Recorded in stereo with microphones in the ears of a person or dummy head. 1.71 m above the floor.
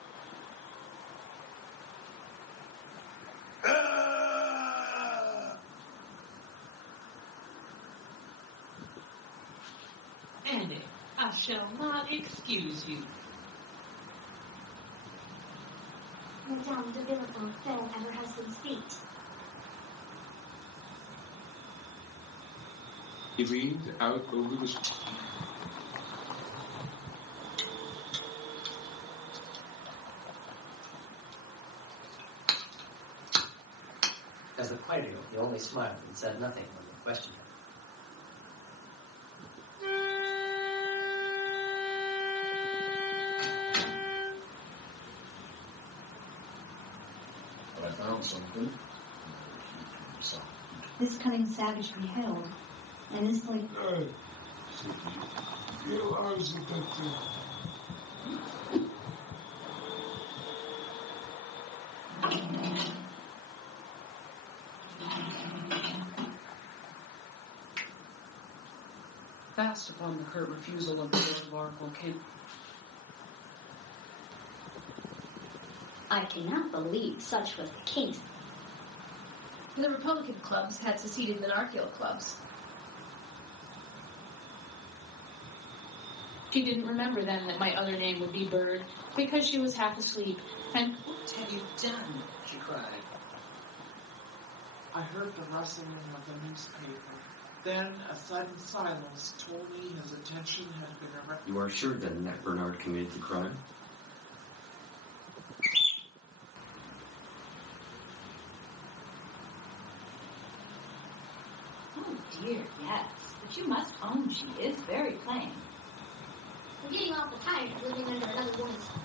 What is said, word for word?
Annie, I shall not excuse you. Madame de Villefort fell at her husband's feet. He leaned out over the street. As a Quadio, he only smiled and said nothing when they questioned him. But I found something. This cunning savage beheld, and instantly... Hey, your eyes are better. Fast upon the curt refusal of the Lord of Oracle came. I cannot believe such was the case. The Republican clubs had seceded monarchical clubs. She didn't remember then that my other name would be Bird, because she was half asleep, and... What have you done? She cried. I heard the rustling of the newspaper. Then a sudden silence told me his attention had been arrested. You are sure then that Bernard committed the crime? Oh dear, yes. But you must own she is very plain. We're getting awful tired of living under another woman's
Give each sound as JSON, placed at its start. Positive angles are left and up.
{"t": 3.6, "sound": "a shout", "side_deg": 75, "distance_m": 0.9}
{"t": 10.4, "sound": "a woman speaking", "side_deg": -50, "distance_m": 1.4}
{"t": 16.5, "sound": "a woman speaking", "side_deg": -35, "distance_m": 0.9}
{"t": 23.4, "sound": "a man speaking", "side_deg": 55, "distance_m": 0.6}
{"t": 24.8, "sound": "frying", "side_deg": -45, "distance_m": 1.3}
{"t": 27.6, "sound": "chewing", "side_deg": -60, "distance_m": 0.8}
{"t": 34.6, "sound": "a man speaking", "side_deg": -85, "distance_m": 1.2}
{"t": 39.8, "sound": "a flute", "side_deg": -70, "distance_m": 1.5}
{"t": 43.4, "sound": "a microwave", "side_deg": -40, "distance_m": 1.3}
{"t": 47.8, "sound": "a man speaking", "side_deg": -55, "distance_m": 1.5}
{"t": 51.0, "sound": "a woman speaking", "side_deg": -40, "distance_m": 1.3}
{"t": 53.7, "sound": "a man speaking", "side_deg": -45, "distance_m": 1.6}
{"t": 58.2, "sound": "a whoosh", "side_deg": 0, "distance_m": 0.6}
{"t": 62.1, "sound": "a drawer", "side_deg": -45, "distance_m": 1.0}
{"t": 67.8, "sound": "a finger snap", "side_deg": -35, "distance_m": 1.5}
{"t": 69.6, "sound": "a woman speaking", "side_deg": 60, "distance_m": 0.6}
{"t": 71.1, "sound": "a snare drum", "side_deg": -65, "distance_m": 1.4}
{"t": 76.1, "sound": "a woman speaking", "side_deg": 30, "distance_m": 0.7}
{"t": 79.8, "sound": "a woman speaking", "side_deg": -80, "distance_m": 1.8}
{"t": 86.5, "sound": "a woman speaking", "side_deg": 10, "distance_m": 0.9}
{"t": 91.0, "sound": "a man speaking", "side_deg": -80, "distance_m": 1.1}
{"t": 94.9, "sound": "a woman speaking", "side_deg": -65, "distance_m": 1.0}
{"t": 101.5, "sound": "a man speaking", "side_deg": -15, "distance_m": 1.4}
{"t": 105.6, "sound": "a bird", "side_deg": -45, "distance_m": 1.1}
{"t": 112.0, "sound": "a woman speaking", "side_deg": -5, "distance_m": 1.0}
{"t": 116.8, "sound": "a woman speaking", "side_deg": -5, "distance_m": 1.1}